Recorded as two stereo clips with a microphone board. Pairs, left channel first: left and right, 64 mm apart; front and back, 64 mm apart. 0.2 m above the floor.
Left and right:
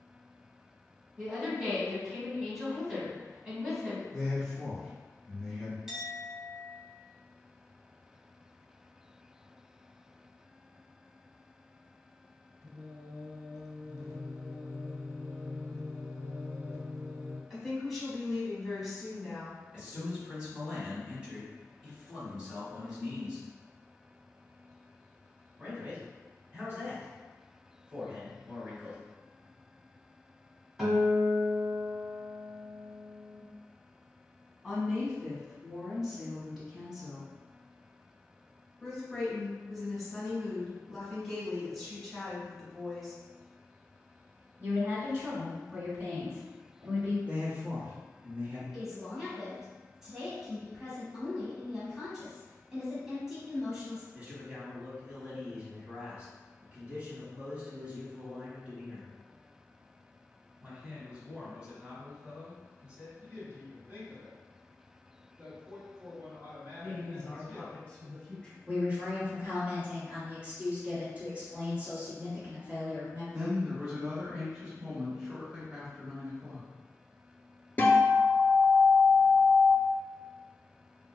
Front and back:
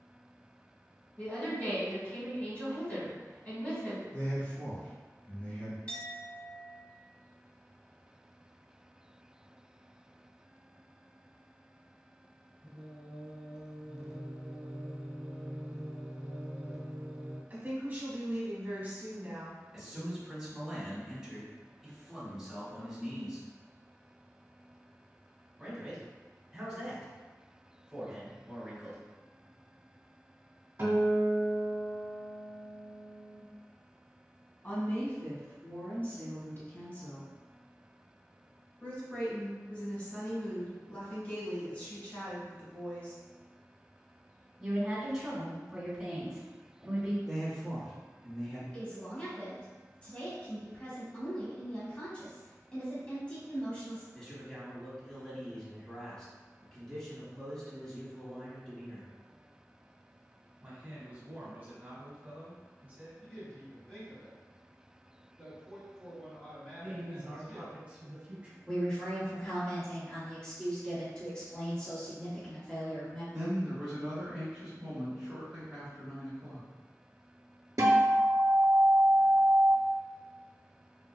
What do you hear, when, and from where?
1.2 s a woman speaking: 20° right, 1.4 m
4.1 s a man speaking: 10° left, 1.3 m
5.9 s a clink: 25° right, 1.0 m
12.6 s singing: 105° right, 0.7 m
17.5 s a woman speaking: 175° left, 1.1 m
19.7 s a man speaking: 125° right, 1.4 m
25.6 s a man speaking: 100° right, 1.6 m
30.8 s a guitar: 175° right, 1.1 m
34.6 s a woman speaking: 10° right, 1.4 m
38.8 s a woman speaking: straight ahead, 1.3 m
44.6 s a woman speaking: 110° right, 1.7 m
47.2 s a man speaking: 80° right, 1.2 m
48.7 s a woman speaking: 25° right, 1.0 m
54.1 s a man speaking: 70° right, 1.3 m
60.6 s a man speaking: 145° right, 1.1 m
63.2 s a woman speaking: 70° right, 1.8 m
66.8 s a woman speaking: 135° left, 1.0 m
68.7 s a woman speaking: 65° right, 1.6 m
73.3 s a man speaking: 100° right, 1.7 m
77.8 s a guitar: 150° left, 0.5 m